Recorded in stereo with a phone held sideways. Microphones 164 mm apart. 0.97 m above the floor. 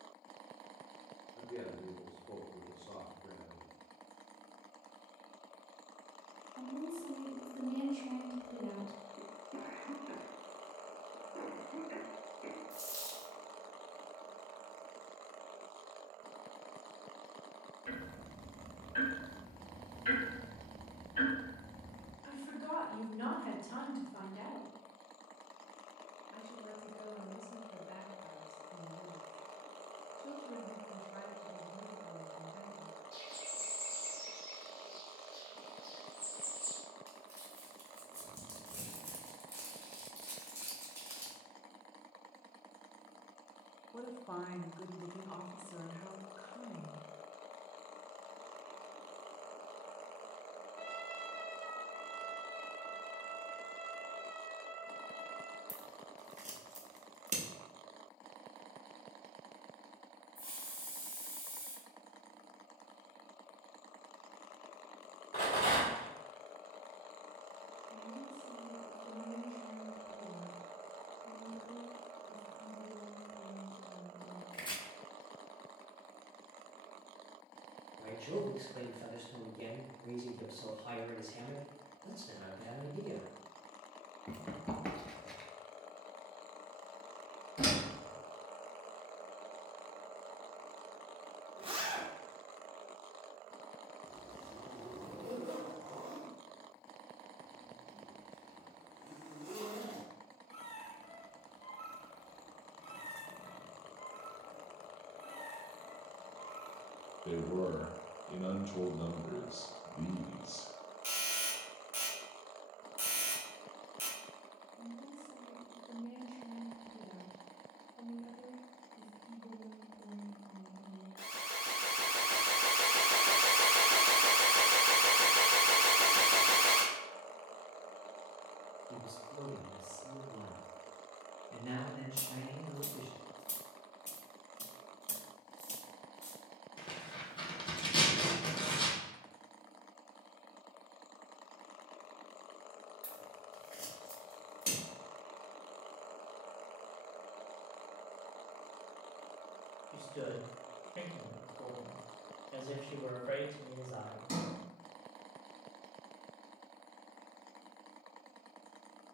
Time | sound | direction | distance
1.4 | a man speaking | 40° left (ahead or behind) | 1.1 m
6.6 | a woman speaking | 65° right (ahead or behind) | 1.2 m
9.2 | a cough | 35° right (ahead or behind) | 1.1 m
12.7 | a dropped coin | 20° left (ahead or behind) | 0.6 m
17.9 | ticking | 60° left (ahead or behind) | 1.5 m
22.2 | a woman speaking | 60° left (ahead or behind) | 1.5 m
26.3 | a woman speaking | 70° left (ahead or behind) | 0.9 m
33.1 | a bird | 65° left (ahead or behind) | 1.5 m
37.1 | crumpling | 15° right (ahead or behind) | 1.0 m
43.9 | a woman speaking | 10° left (ahead or behind) | 0.5 m
50.8 | a trumpet | 10° left (ahead or behind) | 0.8 m
55.7 | scissors | 45° right (ahead or behind) | 0.7 m
60.4 | a hiss | 60° left (ahead or behind) | 1.3 m
65.3 | a rattle | 65° left (ahead or behind) | 2 m
67.9 | a woman speaking | 35° left (ahead or behind) | 0.9 m
74.5 | chopping | 30° left (ahead or behind) | 0.5 m
78.0 | a man speaking | 70° right (ahead or behind) | 1.9 m
84.3 | running footsteps | 10° left (ahead or behind) | 1.0 m
87.6 | a door slam | 65° left (ahead or behind) | 1.7 m
91.6 | a zipper | 35° right (ahead or behind) | 0.6 m
94.1 | a zipper | 65° right (ahead or behind) | 1.8 m
100.5 | a squeak | 40° left (ahead or behind) | 0.6 m
107.2 | a man speaking | 40° left (ahead or behind) | 0.7 m
111.0 | a doorbell | 15° right (ahead or behind) | 0.8 m
114.8 | a woman speaking | 25° right (ahead or behind) | 1.0 m
121.2 | an alarm | 60° left (ahead or behind) | 1.0 m
128.9 | a man speaking | 65° right (ahead or behind) | 1.7 m
132.2 | a dropped coin | 45° left (ahead or behind) | 0.5 m
136.8 | tearing paper | 30° left (ahead or behind) | 0.6 m
143.0 | scissors | 65° left (ahead or behind) | 1.9 m
149.9 | a man speaking | 55° left (ahead or behind) | 1.4 m
154.3 | a sliding door | 55° right (ahead or behind) | 2 m